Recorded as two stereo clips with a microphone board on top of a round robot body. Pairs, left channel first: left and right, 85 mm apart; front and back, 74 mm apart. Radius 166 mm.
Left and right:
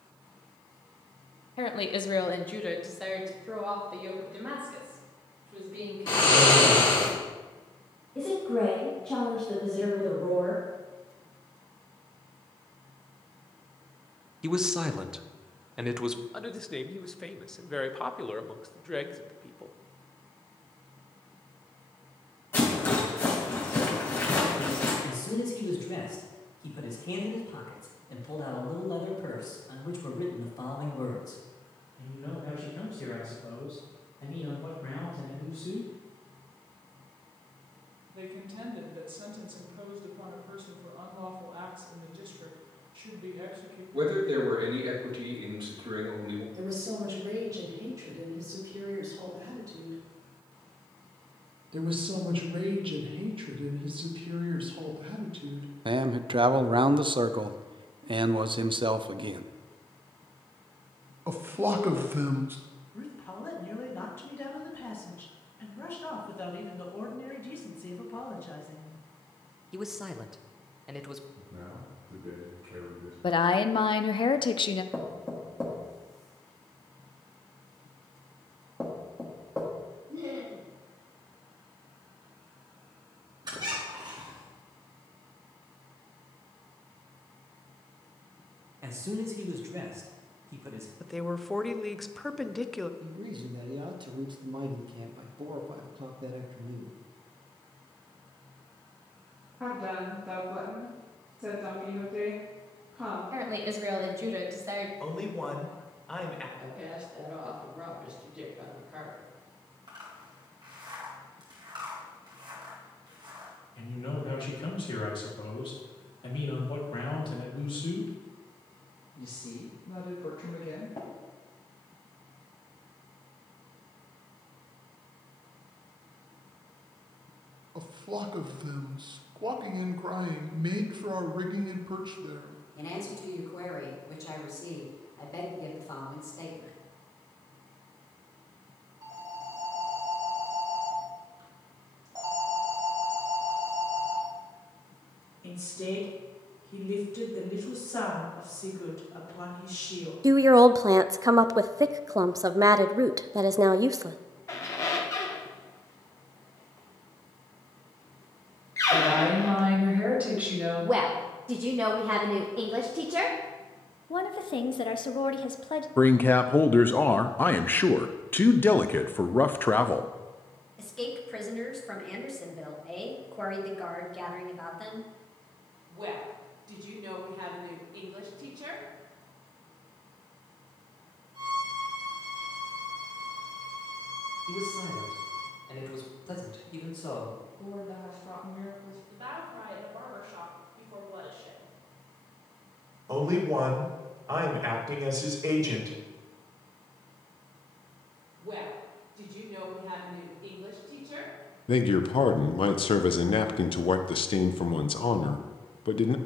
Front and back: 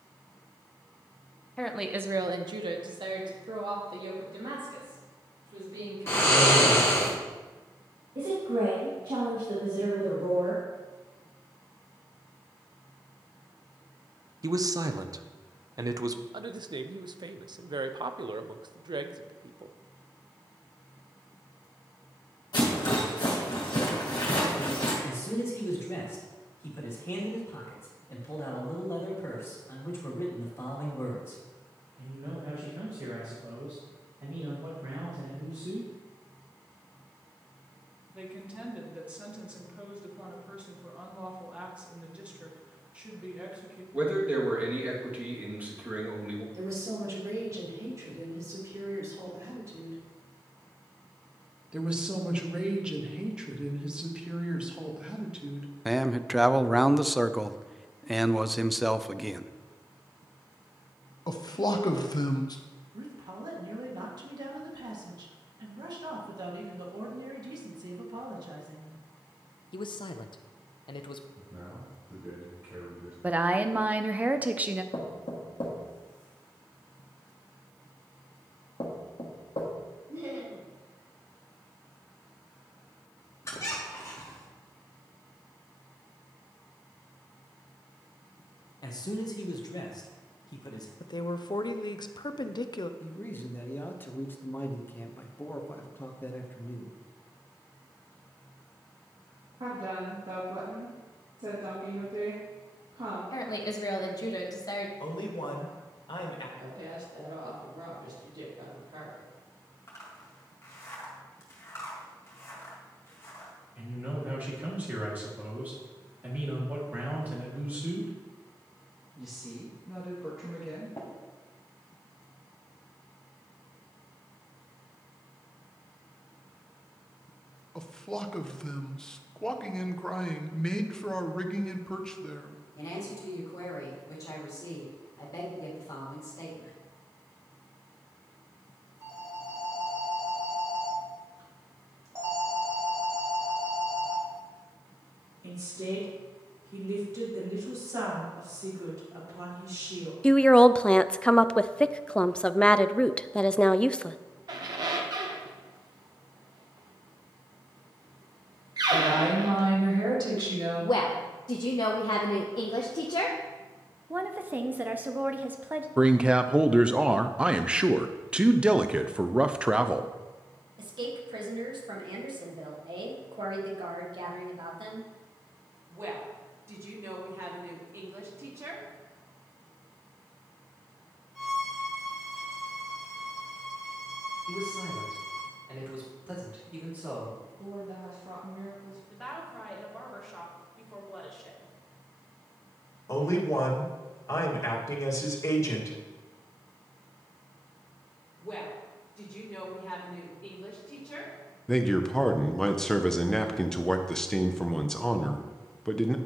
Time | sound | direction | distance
1.6 | a woman speaking | 75° left | 0.7 m
6.1 | snoring | 55° left | 2.5 m
8.2 | a woman speaking | 170° left | 2.5 m
14.4 | a man speaking | 170° right | 0.9 m
16.3 | a woman speaking | 175° left | 0.7 m
22.5 | a rattle | 30° left | 2.5 m
25.0 | a man speaking | 55° left | 3 m
32.0 | a man speaking | 140° left | 2.0 m
38.1 | a woman speaking | 105° right | 2.5 m
43.9 | a man speaking | 110° right | 2.5 m
46.5 | a woman speaking | 135° right | 3.5 m
51.7 | a woman speaking | 105° right | 1.3 m
55.9 | a man speaking | 90° right | 0.5 m
61.3 | a man speaking | 25° right | 0.9 m
62.9 | a woman speaking | 155° left | 2 m
69.7 | a man speaking | 5° right | 0.6 m
71.3 | a man speaking | 125° right | 4 m
73.2 | a woman speaking | 110° left | 0.6 m
74.9 | knocking | 5° left | 1.5 m
80.1 | laughter | 125° right | 4 m
83.5 | a squeak | 50° right | 1.4 m
88.8 | a man speaking | 35° right | 1.1 m
91.0 | a woman speaking | straight ahead | 0.7 m
93.0 | a man speaking | 65° right | 1.1 m
99.6 | a woman speaking | 170° right | 2.5 m
103.3 | a woman speaking | 35° right | 1.4 m
105.0 | a man speaking | 5° left | 1.8 m
106.6 | a woman speaking | 165° right | 4 m
109.9 | a zipper | 55° right | 1.8 m
113.8 | a man speaking | 110° left | 2.5 m
119.2 | a woman speaking | 95° left | 2.5 m
121.0 | tapping | 50° left | 1.3 m
127.8 | a man speaking | 80° right | 1.1 m
132.8 | a woman speaking | 40° left | 2.5 m
139.0 | a phone ringing | 135° right | 3 m
145.4 | a woman speaking | 140° left | 5 m
150.2 | a woman speaking | 70° right | 0.5 m
154.5 | a squeak | 145° left | 0.8 m
158.9 | a woman speaking | 160° right | 3.5 m
160.8 | a woman speaking | 25° right | 0.8 m
164.1 | a woman speaking | 115° left | 0.7 m
166.0 | a man speaking | 120° left | 0.6 m
170.8 | a woman speaking | 175° left | 1.8 m
175.9 | a woman speaking | 125° right | 2 m
181.3 | a violin | 90° right | 3.5 m
184.5 | a man speaking | 110° left | 2.5 m
187.6 | a woman speaking | 145° left | 2.5 m
189.1 | a woman speaking | 90° right | 3 m
193.1 | a man speaking | 45° right | 2 m
198.4 | a woman speaking | 70° right | 3 m
201.7 | a man speaking | 80° left | 0.5 m